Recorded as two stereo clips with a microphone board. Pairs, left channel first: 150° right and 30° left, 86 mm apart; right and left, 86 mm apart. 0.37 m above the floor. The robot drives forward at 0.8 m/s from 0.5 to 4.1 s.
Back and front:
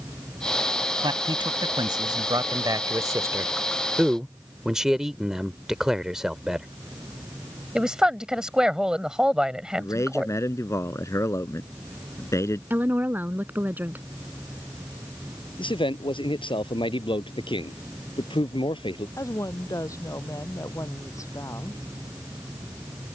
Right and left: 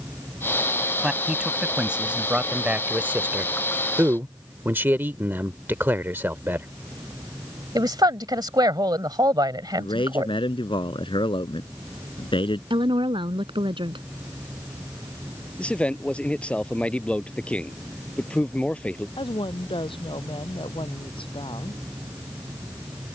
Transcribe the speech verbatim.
But he took the quinces and brought them back to his sister, who, when she had eaten them, declared herself better. It was fun to cut a square hole in the Holbein at Hampton Court. The rage of Madame Duval at her elopement abated. Eleanor alone looked belligerent. This event was in itself a mighty blow to the king, but proved more fatal. As one does know men that one meets found.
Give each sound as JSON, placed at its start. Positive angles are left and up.
{"t": 1.0, "sound": "a man speaking", "azimuth_deg": 10}
{"t": 7.8, "sound": "a woman speaking", "azimuth_deg": 110}
{"t": 9.8, "sound": "a man speaking", "azimuth_deg": -95}
{"t": 12.7, "sound": "a woman speaking", "azimuth_deg": 95}
{"t": 15.6, "sound": "a man speaking", "azimuth_deg": -165}
{"t": 19.2, "sound": "a woman speaking", "azimuth_deg": -100}